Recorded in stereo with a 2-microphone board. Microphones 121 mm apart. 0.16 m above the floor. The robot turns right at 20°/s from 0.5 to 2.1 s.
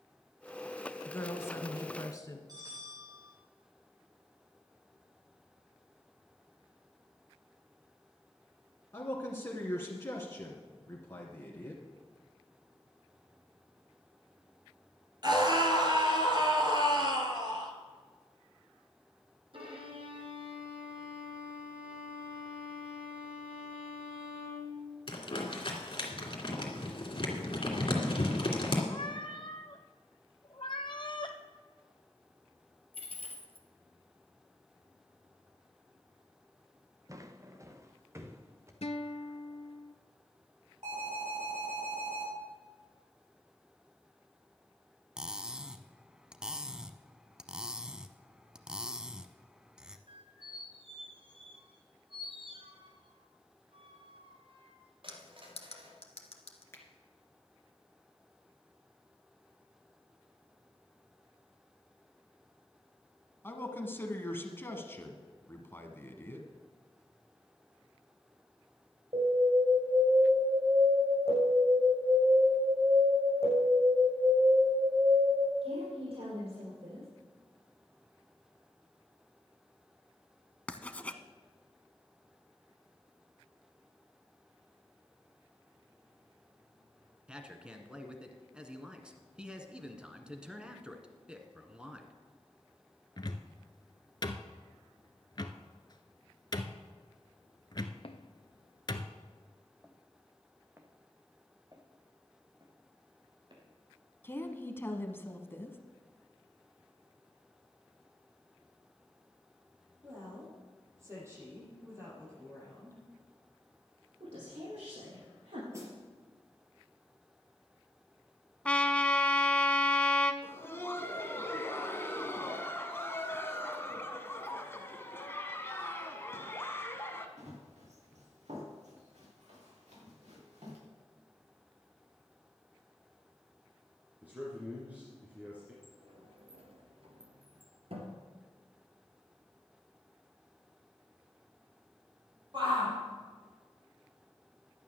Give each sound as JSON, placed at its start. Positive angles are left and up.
{"t": 1.0, "sound": "a woman speaking", "side_deg": 20, "distance_m": 1.5}
{"t": 2.5, "sound": "a bell", "side_deg": -35, "distance_m": 5.0}
{"t": 8.9, "sound": "a man speaking", "side_deg": 30, "distance_m": 1.7}
{"t": 15.2, "sound": "a scream", "side_deg": -40, "distance_m": 2.5}
{"t": 19.5, "sound": "a violin", "side_deg": -55, "distance_m": 2.5}
{"t": 25.1, "sound": "crumpling", "side_deg": 50, "distance_m": 2.5}
{"t": 28.9, "sound": "a cat meowing", "side_deg": 50, "distance_m": 0.9}
{"t": 32.9, "sound": "a dropped coin", "side_deg": -65, "distance_m": 1.9}
{"t": 37.1, "sound": "footsteps", "side_deg": -30, "distance_m": 1.2}
{"t": 38.8, "sound": "a guitar", "side_deg": 70, "distance_m": 0.7}
{"t": 40.8, "sound": "an alarm", "side_deg": -75, "distance_m": 6.5}
{"t": 45.2, "sound": "cutlery clinking", "side_deg": -10, "distance_m": 0.6}
{"t": 50.1, "sound": "a squeak", "side_deg": -50, "distance_m": 3.5}
{"t": 55.1, "sound": "cutlery clinking", "side_deg": 65, "distance_m": 1.6}
{"t": 56.7, "sound": "a finger snap", "side_deg": 25, "distance_m": 2.5}
{"t": 63.4, "sound": "a man speaking", "side_deg": 20, "distance_m": 1.3}
{"t": 69.1, "sound": "an alarm", "side_deg": -70, "distance_m": 6.5}
{"t": 75.6, "sound": "a woman speaking", "side_deg": -65, "distance_m": 5.0}
{"t": 80.7, "sound": "writing", "side_deg": 10, "distance_m": 0.7}
{"t": 87.3, "sound": "a man speaking", "side_deg": -10, "distance_m": 1.4}
{"t": 93.2, "sound": "a cupboard door", "side_deg": 40, "distance_m": 0.8}
{"t": 98.0, "sound": "footsteps", "side_deg": 50, "distance_m": 1.2}
{"t": 104.2, "sound": "a woman speaking", "side_deg": 20, "distance_m": 1.1}
{"t": 110.0, "sound": "a woman speaking", "side_deg": -25, "distance_m": 6.5}
{"t": 114.2, "sound": "a woman speaking", "side_deg": -75, "distance_m": 6.0}
{"t": 115.7, "sound": "a snare drum", "side_deg": -25, "distance_m": 3.5}
{"t": 118.7, "sound": "a trumpet", "side_deg": 10, "distance_m": 0.6}
{"t": 120.4, "sound": "laughter", "side_deg": 20, "distance_m": 1.3}
{"t": 127.4, "sound": "running footsteps", "side_deg": -85, "distance_m": 4.5}
{"t": 134.2, "sound": "a man speaking", "side_deg": -15, "distance_m": 2.5}
{"t": 135.8, "sound": "a sliding door", "side_deg": -65, "distance_m": 2.0}
{"t": 142.5, "sound": "a shout", "side_deg": -45, "distance_m": 5.5}